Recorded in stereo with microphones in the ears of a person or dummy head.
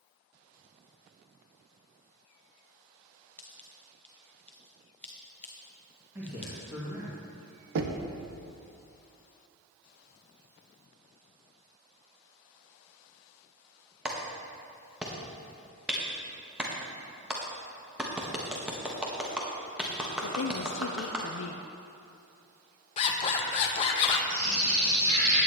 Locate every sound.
3.4 s scissors: 5° left (ahead or behind), 1.0 m
6.2 s a man speaking: 15° right (ahead or behind), 2 m
7.8 s knocking: 60° right (ahead or behind), 0.8 m
14.1 s a clap: 5° right (ahead or behind), 1.2 m
20.2 s a woman speaking: 70° left (ahead or behind), 0.6 m
23.0 s a zipper: 30° left (ahead or behind), 1.1 m
24.3 s a bird: 45° right (ahead or behind), 4 m